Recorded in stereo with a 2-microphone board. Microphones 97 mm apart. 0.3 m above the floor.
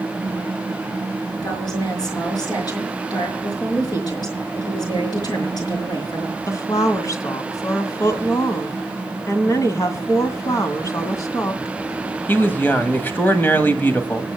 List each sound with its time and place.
1.4 s a woman speaking: 45° left (ahead or behind), 5.5 m
6.5 s a woman speaking: 35° left (ahead or behind), 2 m
12.3 s a man speaking: 20° left (ahead or behind), 1.5 m